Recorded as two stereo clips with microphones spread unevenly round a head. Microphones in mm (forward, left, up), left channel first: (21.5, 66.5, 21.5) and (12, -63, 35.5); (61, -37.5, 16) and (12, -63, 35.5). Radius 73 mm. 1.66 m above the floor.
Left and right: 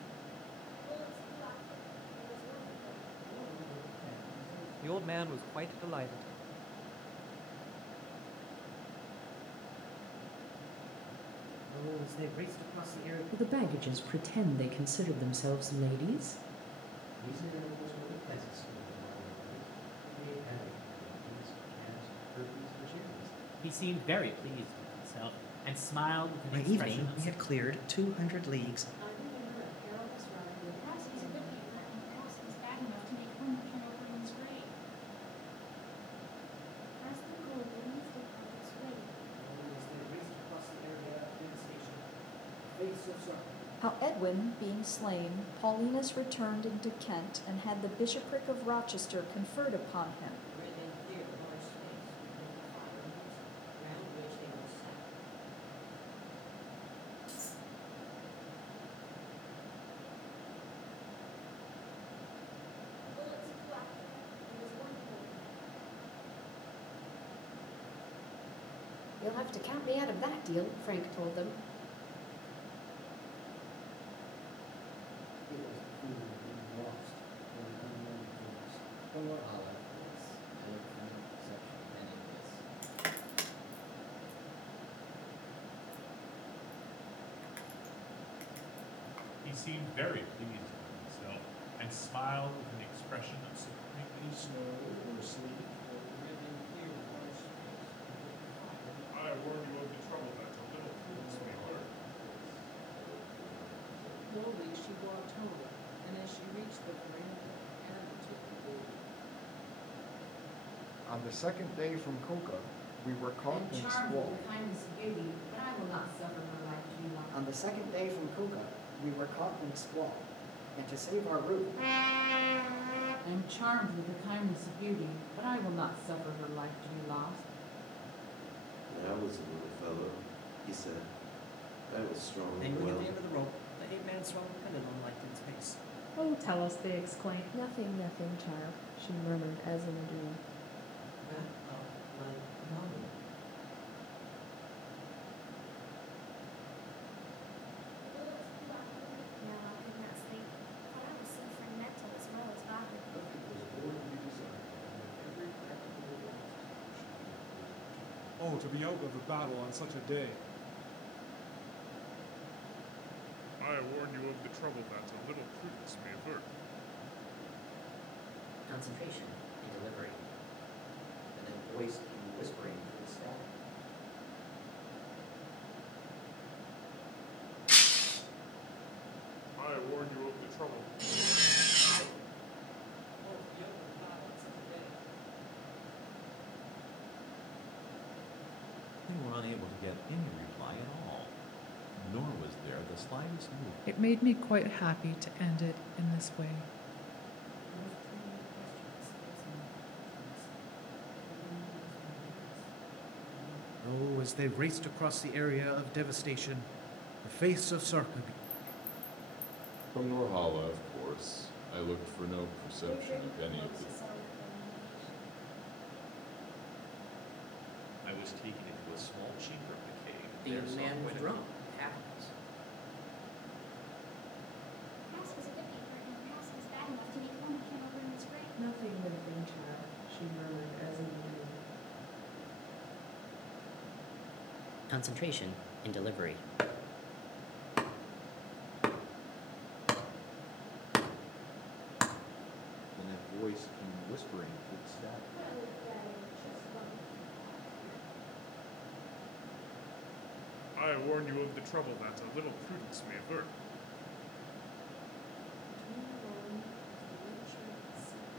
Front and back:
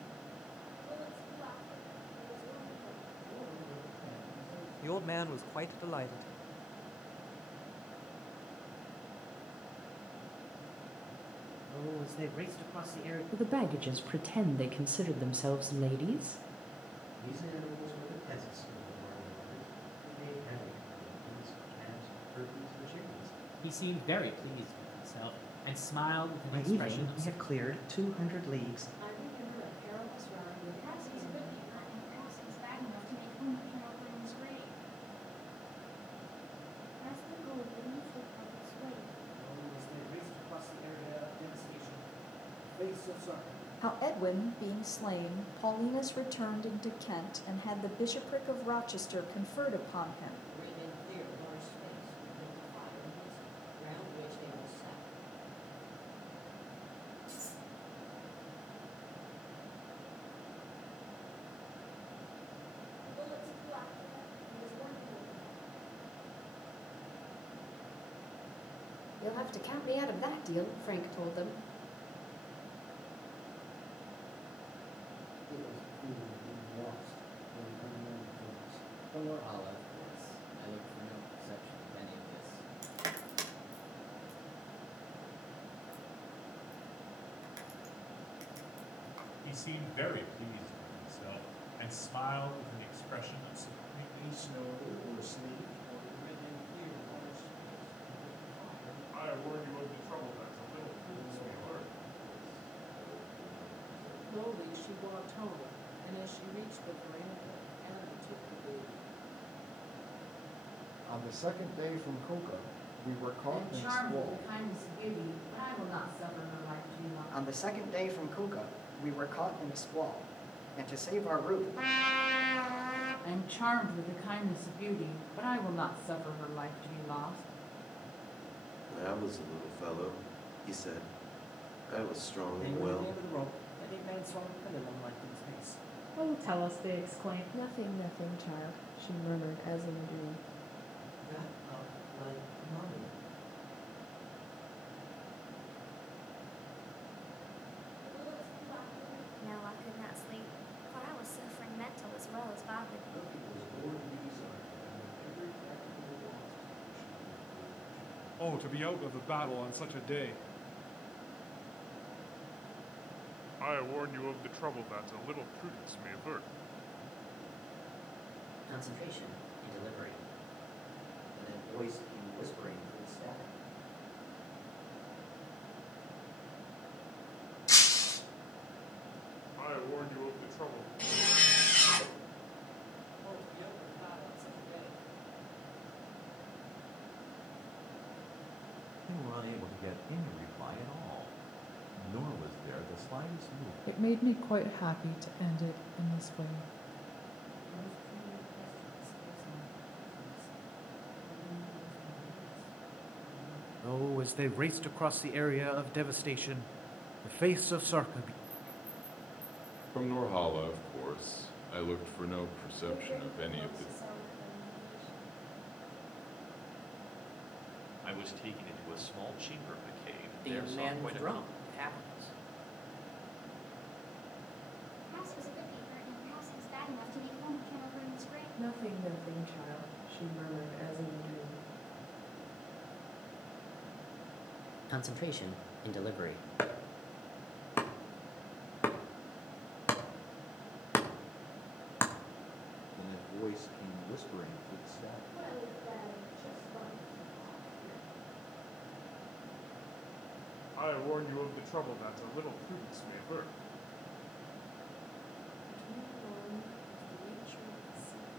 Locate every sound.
0.8 s a woman speaking: 150° left, 4.5 m; by 3.2 s straight behind, 6 m
3.3 s a man speaking: 175° left, 5.5 m
4.8 s a man speaking: 20° right, 0.5 m
11.7 s a man speaking: 80° right, 1.3 m
13.3 s a woman speaking: 100° right, 0.8 m
17.2 s a man speaking: 155° right, 6 m
23.6 s a man speaking: 10° left, 1.0 m
26.5 s a man speaking: 115° left, 0.9 m
29.0 s a woman speaking: 160° right, 6 m
30.8 s a woman speaking: 145° left, 4.5 m
37.0 s a woman speaking: 155° left, 3.5 m
39.4 s a man speaking: 140° right, 4.5 m
43.8 s a woman speaking: 25° left, 1.0 m
50.5 s a man speaking: 170° right, 5 m
57.3 s cutlery clinking: 175° left, 5.5 m
63.1 s a woman speaking: 175° left, 4.5 m
69.2 s a woman speaking: 20° left, 1.8 m
75.5 s a man speaking: 165° left, 3.5 m
79.1 s a man speaking: 110° right, 1.8 m
82.8 s crushing: 170° right, 1.3 m
89.5 s a man speaking: 10° left, 2.5 m
94.1 s a man speaking: 145° right, 3.5 m
96.1 s a man speaking: 150° left, 6.5 m
99.1 s a man speaking: 135° left, 3 m
101.2 s a man speaking: straight behind, 8.5 m
104.3 s a woman speaking: 120° right, 2.0 m
111.1 s a man speaking: 170° left, 1.1 m
113.5 s a woman speaking: 160° left, 6 m
117.3 s a man speaking: 55° right, 2.5 m
121.8 s a trumpet: 70° right, 2.5 m
123.2 s a woman speaking: 35° right, 1.3 m
128.9 s a man speaking: 60° right, 3 m
132.6 s a man speaking: 95° left, 1.1 m
136.2 s a woman speaking: 160° left, 0.9 m
137.5 s a woman speaking: 25° left, 0.7 m
141.2 s a woman speaking: 155° left, 7 m
148.0 s a woman speaking: 160° right, 4 m
149.4 s a woman speaking: 60° right, 2 m
153.1 s a man speaking: 170° left, 8.5 m
158.4 s a man speaking: 35° right, 1.1 m
163.6 s a man speaking: 90° right, 0.6 m
168.7 s a man speaking: 170° right, 3.5 m
171.3 s a man speaking: 170° left, 6 m
177.7 s breaking glass: 5° left, 1.4 m
179.6 s a man speaking: 25° left, 1.5 m
181.0 s a zipper: 40° right, 2.5 m
183.2 s a man speaking: 145° right, 4.5 m
189.1 s a man speaking: 145° left, 1.0 m
193.9 s a woman speaking: 65° left, 0.6 m
197.7 s a man speaking: 140° left, 4 m
203.8 s a man speaking: 100° right, 0.6 m
208.4 s a rattle: 120° left, 1.9 m
209.9 s a man speaking: 35° right, 1.4 m
212.8 s a woman speaking: 170° left, 3.5 m
218.0 s a man speaking: 85° right, 2 m
220.4 s a man speaking: 105° right, 2 m
225.1 s a woman speaking: 145° right, 4.5 m
228.6 s a woman speaking: 105° right, 3 m
234.9 s a man speaking: 50° left, 0.6 m
236.6 s chopping: 20° right, 1.0 m
243.0 s a man speaking: 30° left, 0.7 m
245.3 s a woman speaking: 160° left, 5.5 m
250.8 s a man speaking: 70° left, 0.9 m
255.7 s a woman speaking: 30° right, 3 m